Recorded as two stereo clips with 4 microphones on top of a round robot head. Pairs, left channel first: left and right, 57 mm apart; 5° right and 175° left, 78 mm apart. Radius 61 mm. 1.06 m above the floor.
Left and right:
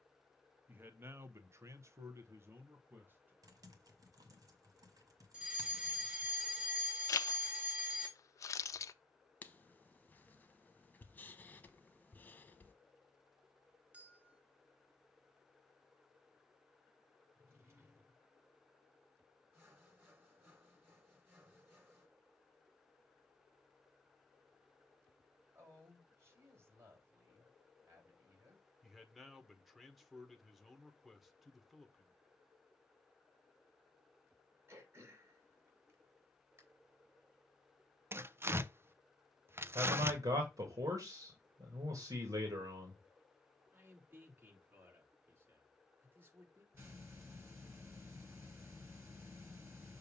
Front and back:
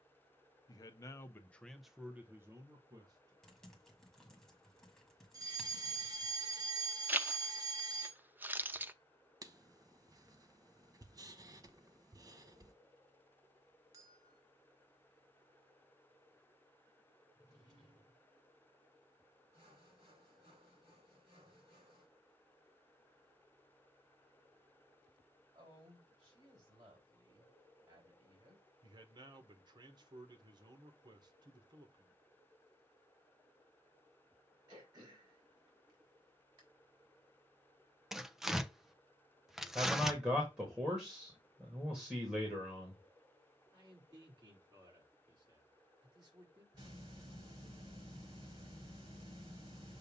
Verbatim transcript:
He had now been transferred at his own request. Oh, she is lovely, added Edith. He had now been transferred at his own request to the Philippines. Haven't I got the horse? And we'll see later on. I am thinking, Flora, he said. It is with the...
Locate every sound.
0.7 s a man speaking: 35° right, 1.0 m; by 3.3 s 145° right, 1.3 m
3.4 s typing on a keyboard: 95° right, 1.6 m
5.3 s a fire alarm: 160° right, 3 m
7.1 s a zipper: 110° left, 0.7 m
9.4 s writing: 145° left, 1.2 m
13.9 s a bell: 140° right, 0.6 m
17.4 s a drawer: 140° right, 4.5 m
19.5 s sawing: 145° right, 5.5 m
25.6 s a woman speaking: 135° right, 4 m
28.8 s a man speaking: straight behind, 1.4 m
34.7 s throat clearing: 135° right, 3 m
38.1 s tearing paper: 100° right, 0.6 m
39.8 s a man speaking: 110° right, 1.8 m
43.7 s a man speaking: 145° right, 3 m
46.7 s a hiss: 140° right, 5.5 m